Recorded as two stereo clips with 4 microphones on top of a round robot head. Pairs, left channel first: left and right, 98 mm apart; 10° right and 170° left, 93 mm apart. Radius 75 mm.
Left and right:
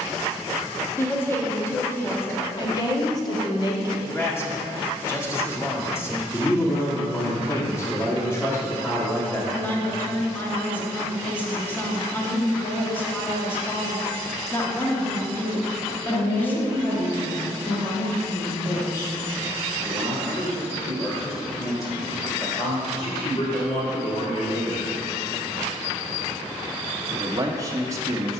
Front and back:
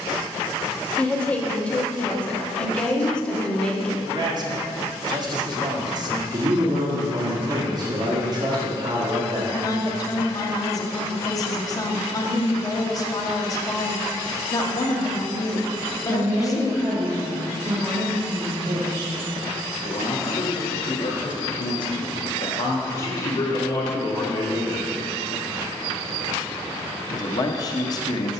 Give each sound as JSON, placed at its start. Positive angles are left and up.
{"t": 1.0, "sound": "a woman speaking", "azimuth_deg": 55, "distance_m": 0.9}
{"t": 2.6, "sound": "a woman speaking", "azimuth_deg": 70, "distance_m": 1.5}
{"t": 4.0, "sound": "a man speaking", "azimuth_deg": 145, "distance_m": 1.6}
{"t": 6.3, "sound": "a man speaking", "azimuth_deg": 145, "distance_m": 1.6}
{"t": 9.5, "sound": "a woman speaking", "azimuth_deg": 25, "distance_m": 1.2}
{"t": 16.1, "sound": "a woman speaking", "azimuth_deg": 130, "distance_m": 1.5}
{"t": 19.8, "sound": "a man speaking", "azimuth_deg": 25, "distance_m": 2.0}
{"t": 22.9, "sound": "a man speaking", "azimuth_deg": 45, "distance_m": 3.0}
{"t": 27.1, "sound": "a man speaking", "azimuth_deg": -40, "distance_m": 0.9}